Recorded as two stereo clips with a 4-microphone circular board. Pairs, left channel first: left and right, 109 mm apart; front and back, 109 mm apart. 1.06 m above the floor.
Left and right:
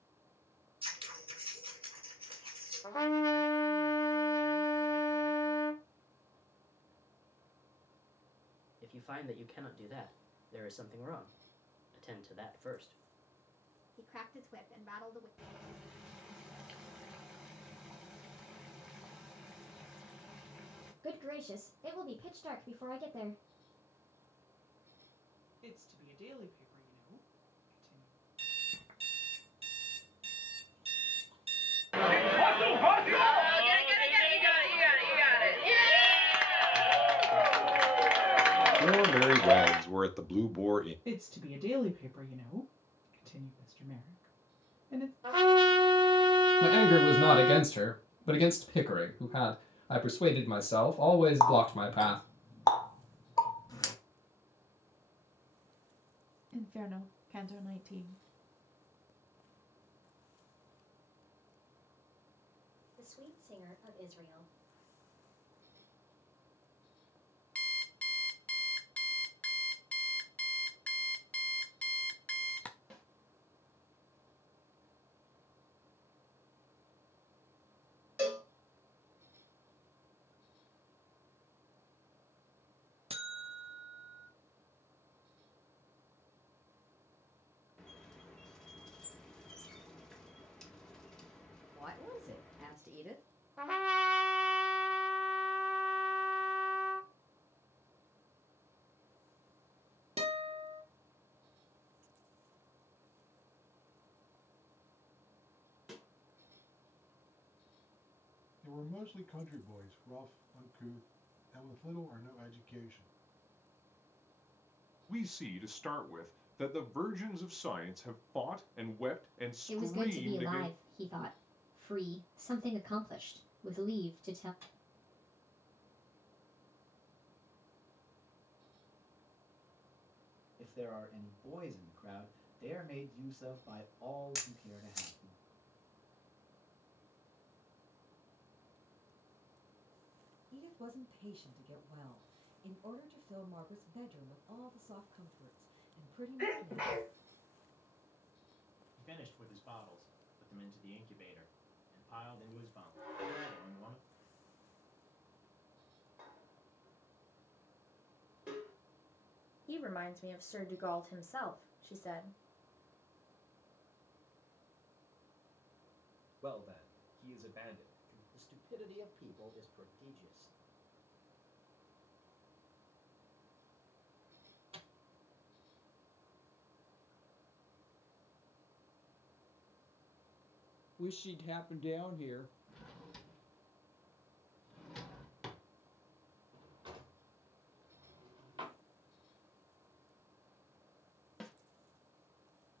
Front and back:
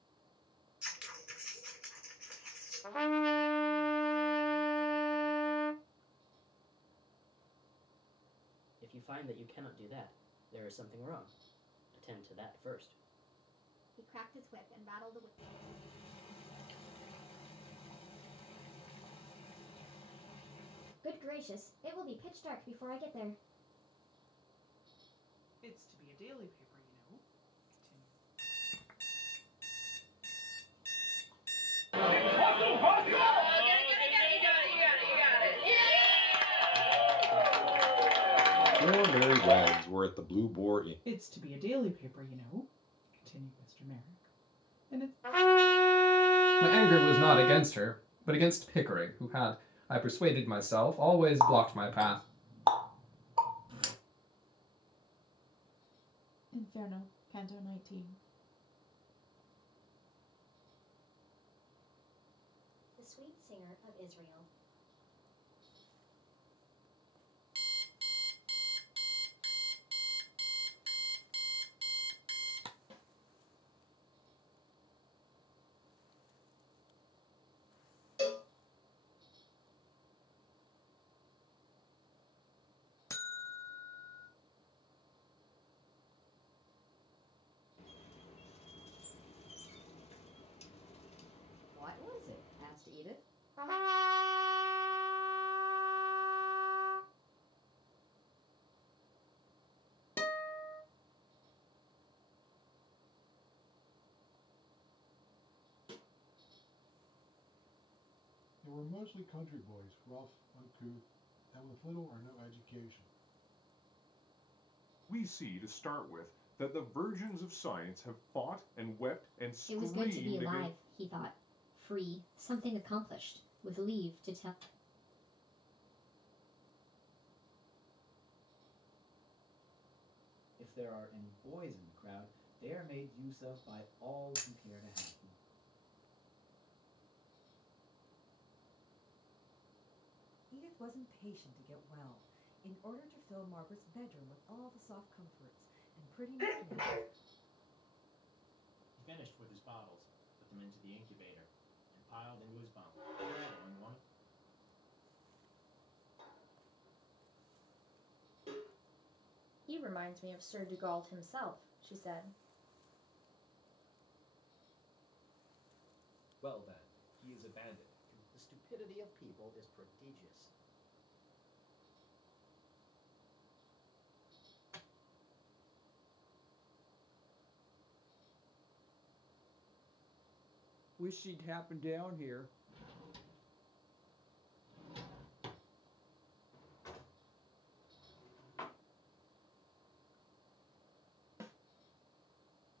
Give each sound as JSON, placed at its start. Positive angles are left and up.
{"t": 0.8, "sound": "scissors", "azimuth_deg": -100, "distance_m": 1.7}
{"t": 2.8, "sound": "a trumpet", "azimuth_deg": 75, "distance_m": 0.5}
{"t": 8.8, "sound": "a man speaking", "azimuth_deg": -175, "distance_m": 1.4}
{"t": 14.0, "sound": "a woman speaking", "azimuth_deg": -170, "distance_m": 1.3}
{"t": 15.4, "sound": "boiling", "azimuth_deg": -5, "distance_m": 1.0}
{"t": 21.0, "sound": "a woman speaking", "azimuth_deg": -145, "distance_m": 0.9}
{"t": 25.6, "sound": "a woman speaking", "azimuth_deg": -95, "distance_m": 1.5}
{"t": 28.4, "sound": "an alarm clock", "azimuth_deg": -70, "distance_m": 0.7}
{"t": 31.9, "sound": "a shout", "azimuth_deg": -170, "distance_m": 0.9}
{"t": 38.8, "sound": "a man speaking", "azimuth_deg": 0, "distance_m": 0.6}
{"t": 41.0, "sound": "a woman speaking", "azimuth_deg": -145, "distance_m": 1.3}
{"t": 45.2, "sound": "a trumpet", "azimuth_deg": -70, "distance_m": 1.0}
{"t": 46.6, "sound": "a man speaking", "azimuth_deg": 110, "distance_m": 1.0}
{"t": 51.4, "sound": "a running tap", "azimuth_deg": 145, "distance_m": 0.6}
{"t": 56.5, "sound": "a woman speaking", "azimuth_deg": -15, "distance_m": 0.6}
{"t": 63.0, "sound": "a woman speaking", "azimuth_deg": -160, "distance_m": 2.0}
{"t": 67.5, "sound": "an alarm clock", "azimuth_deg": 165, "distance_m": 0.5}
{"t": 72.9, "sound": "a snare drum", "azimuth_deg": 175, "distance_m": 1.7}
{"t": 78.2, "sound": "a cowbell", "azimuth_deg": -165, "distance_m": 2.0}
{"t": 83.1, "sound": "a buzzer", "azimuth_deg": -65, "distance_m": 0.5}
{"t": 87.8, "sound": "a squeak", "azimuth_deg": 5, "distance_m": 0.6}
{"t": 91.8, "sound": "a woman speaking", "azimuth_deg": -175, "distance_m": 0.6}
{"t": 93.6, "sound": "a trumpet", "azimuth_deg": -165, "distance_m": 0.5}
{"t": 100.2, "sound": "a guitar", "azimuth_deg": -70, "distance_m": 0.9}
{"t": 105.9, "sound": "a snare drum", "azimuth_deg": -175, "distance_m": 1.0}
{"t": 108.6, "sound": "a man speaking", "azimuth_deg": 10, "distance_m": 1.2}
{"t": 115.1, "sound": "a man speaking", "azimuth_deg": -5, "distance_m": 0.7}
{"t": 119.7, "sound": "a woman speaking", "azimuth_deg": -155, "distance_m": 1.3}
{"t": 124.6, "sound": "a microwave", "azimuth_deg": -155, "distance_m": 2.5}
{"t": 130.6, "sound": "a man speaking", "azimuth_deg": 180, "distance_m": 1.9}
{"t": 134.3, "sound": "a camera shutter", "azimuth_deg": 0, "distance_m": 0.9}
{"t": 140.5, "sound": "a woman speaking", "azimuth_deg": -70, "distance_m": 1.2}
{"t": 146.4, "sound": "a sneeze", "azimuth_deg": -165, "distance_m": 2.0}
{"t": 149.0, "sound": "a man speaking", "azimuth_deg": 170, "distance_m": 1.3}
{"t": 152.9, "sound": "dishes clattering", "azimuth_deg": -165, "distance_m": 1.9}
{"t": 159.7, "sound": "a woman speaking", "azimuth_deg": 150, "distance_m": 1.0}
{"t": 166.4, "sound": "a man speaking", "azimuth_deg": -30, "distance_m": 0.8}
{"t": 168.3, "sound": "a man speaking", "azimuth_deg": -90, "distance_m": 1.2}
{"t": 174.7, "sound": "a microwave", "azimuth_deg": -115, "distance_m": 0.5}
{"t": 181.0, "sound": "a woman speaking", "azimuth_deg": 110, "distance_m": 0.5}
{"t": 182.7, "sound": "a drawer", "azimuth_deg": 180, "distance_m": 1.2}
{"t": 186.5, "sound": "a drawer", "azimuth_deg": -60, "distance_m": 1.0}
{"t": 191.4, "sound": "a snare drum", "azimuth_deg": 175, "distance_m": 0.6}